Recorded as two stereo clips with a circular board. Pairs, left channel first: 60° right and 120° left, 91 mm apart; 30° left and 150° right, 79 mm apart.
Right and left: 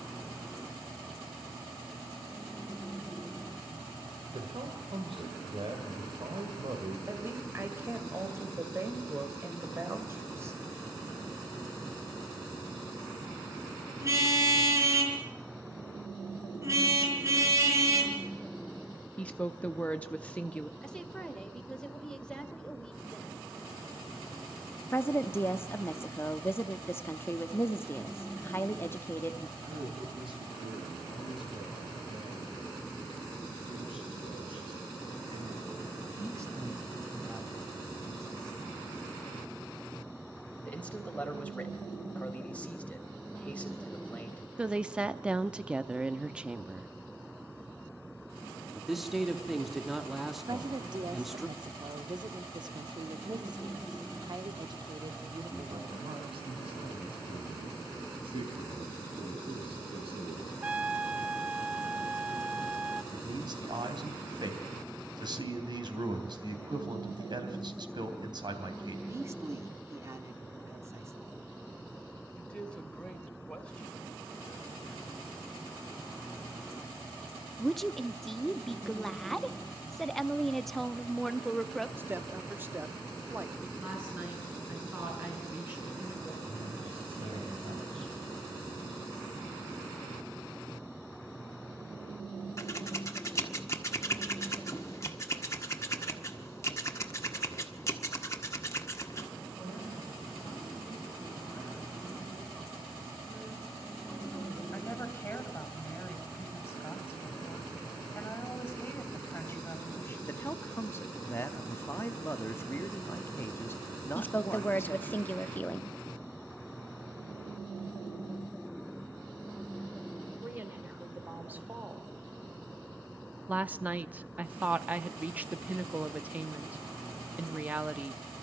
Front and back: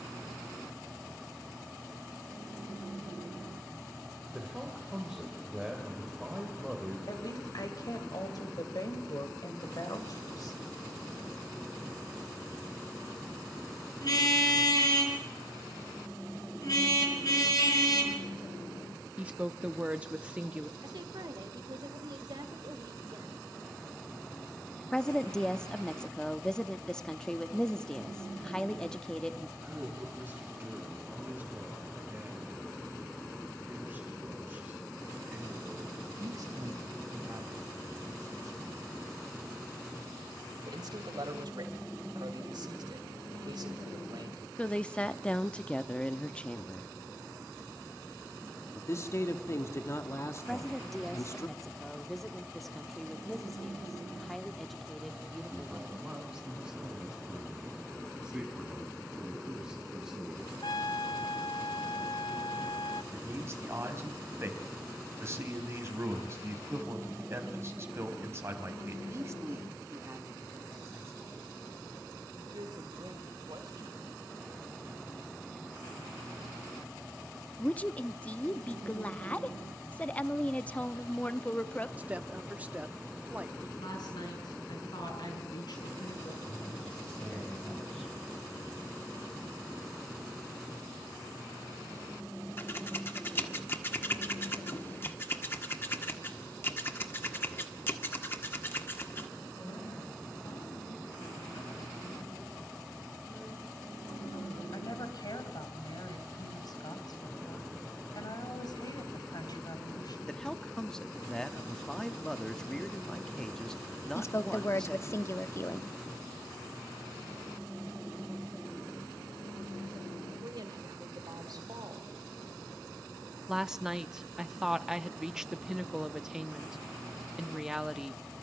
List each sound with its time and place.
4.3 s a man speaking: 130° left, 2.5 m
7.1 s a woman speaking: 60° left, 3 m
14.0 s a car horn: 65° left, 4.5 m
19.2 s a woman speaking: 105° right, 0.6 m
20.8 s a woman speaking: 140° right, 1.8 m
24.9 s a woman speaking: 40° right, 0.8 m
29.6 s a man speaking: 145° left, 9 m
36.1 s a man speaking: 175° left, 4 m
40.6 s a man speaking: 135° right, 3 m
44.6 s a woman speaking: 65° left, 0.5 m
48.8 s a man speaking: 35° left, 1.0 m
50.5 s a woman speaking: 115° left, 1.0 m
55.5 s a man speaking: 130° left, 4.5 m
60.6 s a trumpet: 45° left, 0.5 m
63.1 s a man speaking: 155° left, 3 m
69.1 s a man speaking: 170° left, 1.5 m
72.4 s a man speaking: 135° right, 3.5 m
77.6 s a woman speaking: 20° left, 0.5 m
82.0 s a woman speaking: 160° left, 0.8 m
83.8 s a woman speaking: 50° left, 7.5 m
86.4 s a man speaking: 105° left, 4.5 m
92.6 s scissors: 15° right, 1.5 m
99.5 s a man speaking: 35° left, 6.5 m
104.7 s a woman speaking: 10° left, 4 m
110.3 s a man speaking: 40° right, 0.9 m
114.2 s a woman speaking: straight ahead, 0.7 m
120.4 s a woman speaking: 170° right, 1.6 m
123.5 s a woman speaking: 145° left, 0.6 m